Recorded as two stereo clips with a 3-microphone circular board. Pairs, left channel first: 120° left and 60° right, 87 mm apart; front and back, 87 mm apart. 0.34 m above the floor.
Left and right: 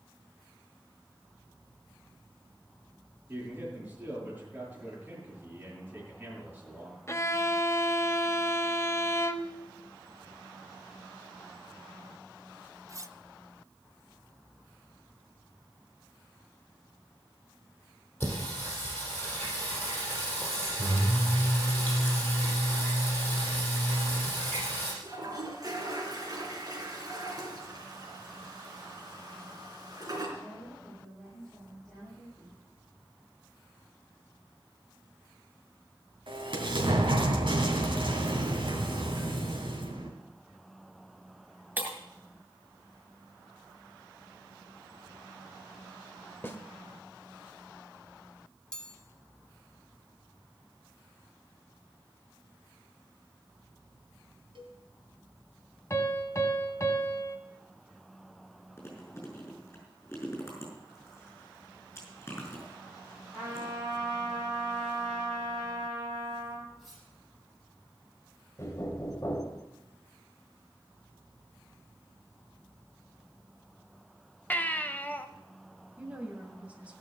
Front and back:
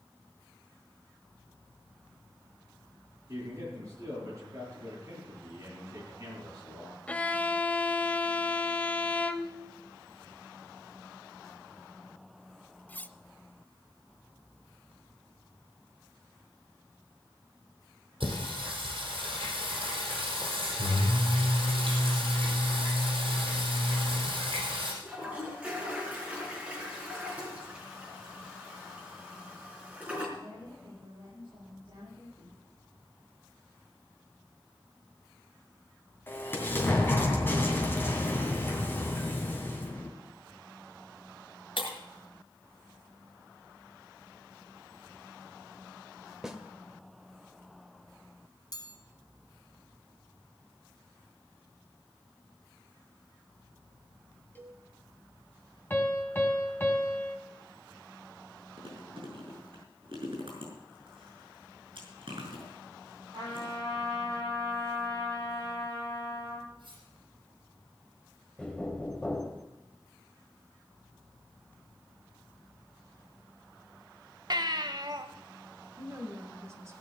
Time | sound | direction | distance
3.3 | a man speaking | 135° right | 7 m
7.1 | a violin | 70° left | 0.7 m
12.9 | cutlery clinking | 60° right | 0.6 m
18.2 | singing | 170° right | 5 m
25.0 | a toilet flushing | 105° right | 3.5 m
30.4 | a woman speaking | 155° right | 8 m
36.3 | an explosion | 65° right | 2.5 m
41.8 | breaking glass | 5° left | 2.5 m
46.4 | a snare drum | 100° left | 1.1 m
48.7 | a chime | 40° left | 1.6 m
54.5 | a cowbell | 70° right | 1.9 m
55.9 | a piano | 65° left | 1.6 m
58.8 | chewing | straight behind | 5 m
63.3 | a trumpet | 145° right | 7 m
66.8 | cutlery clinking | 155° right | 7.5 m
68.6 | knocking | 75° left | 1.4 m
74.5 | a baby crying | 175° right | 0.9 m
76.0 | a woman speaking | 130° right | 2.5 m